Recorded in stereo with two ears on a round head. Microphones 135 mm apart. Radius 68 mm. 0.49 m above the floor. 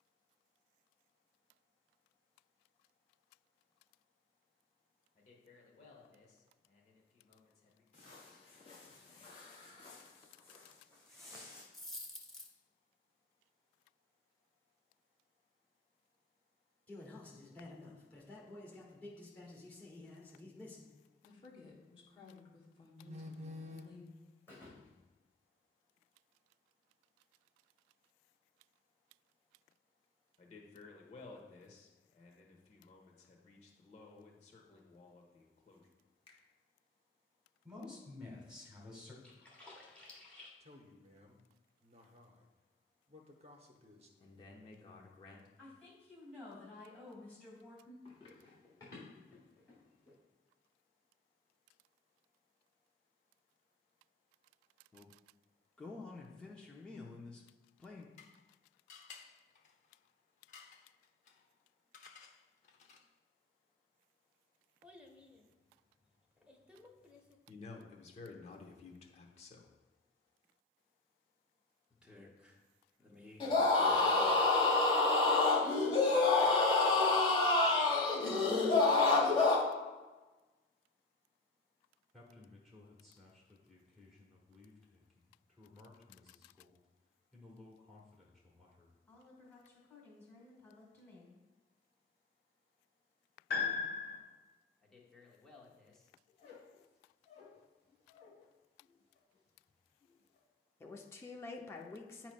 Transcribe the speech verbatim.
I did fairly well at this, and in a few moments had reached. Killing hostages is bad enough, but if that boy has got the big dispatch as you say he has, and he's missing... The frigate was crowded with findings. I did fairly well at this, and in a few moments had reached the low encircling wall of the enclosure. Most myths have a certain... Tell you, ma'am, not I, what the gossip is. And then Magar grant... I think you know that I owe Mister Wharton. Well, go on and finish your meal in this plain... You know, it was very naughty of you to act so. Take the meat. Captain Mitchell had snatched at the occasion of leave-taking to remark to Missus Gold in a low, confidential mutter. All of Robert's recordings are in the public domain. I did fairly well at this. It was too late by week seven.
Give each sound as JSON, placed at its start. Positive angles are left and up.
{"t": 5.2, "sound": "a man speaking", "side_deg": 45, "distance_m": 1.5}
{"t": 7.9, "sound": "footsteps", "side_deg": 40, "distance_m": 3.0}
{"t": 11.7, "sound": "a dropped coin", "side_deg": 5, "distance_m": 1.1}
{"t": 16.9, "sound": "a man speaking", "side_deg": 10, "distance_m": 1.6}
{"t": 21.2, "sound": "a woman speaking", "side_deg": 30, "distance_m": 1.4}
{"t": 23.1, "sound": "a phone buzzing", "side_deg": -45, "distance_m": 0.5}
{"t": 24.5, "sound": "a thud", "side_deg": 15, "distance_m": 3.5}
{"t": 30.4, "sound": "a man speaking", "side_deg": 45, "distance_m": 1.3}
{"t": 36.3, "sound": "a finger snap", "side_deg": 35, "distance_m": 1.1}
{"t": 37.6, "sound": "a man speaking", "side_deg": -5, "distance_m": 1.8}
{"t": 39.2, "sound": "a splash", "side_deg": 10, "distance_m": 1.4}
{"t": 40.6, "sound": "a man speaking", "side_deg": -40, "distance_m": 0.9}
{"t": 44.2, "sound": "a man speaking", "side_deg": 30, "distance_m": 1.0}
{"t": 45.6, "sound": "a woman speaking", "side_deg": 10, "distance_m": 3.5}
{"t": 48.0, "sound": "running footsteps", "side_deg": 35, "distance_m": 3.0}
{"t": 54.9, "sound": "a man speaking", "side_deg": 5, "distance_m": 0.7}
{"t": 58.2, "sound": "dishes clattering", "side_deg": 50, "distance_m": 0.8}
{"t": 64.8, "sound": "a child speaking", "side_deg": -5, "distance_m": 0.9}
{"t": 67.5, "sound": "a man speaking", "side_deg": 45, "distance_m": 1.1}
{"t": 71.9, "sound": "a man speaking", "side_deg": -5, "distance_m": 0.9}
{"t": 73.4, "sound": "a scream", "side_deg": 30, "distance_m": 2.5}
{"t": 82.1, "sound": "a man speaking", "side_deg": 0, "distance_m": 1.2}
{"t": 89.1, "sound": "a woman speaking", "side_deg": 15, "distance_m": 1.8}
{"t": 93.5, "sound": "a piano", "side_deg": 65, "distance_m": 1.9}
{"t": 94.8, "sound": "a man speaking", "side_deg": 5, "distance_m": 1.1}
{"t": 96.3, "sound": "a squeak", "side_deg": 40, "distance_m": 2.0}
{"t": 100.8, "sound": "a woman speaking", "side_deg": 15, "distance_m": 0.7}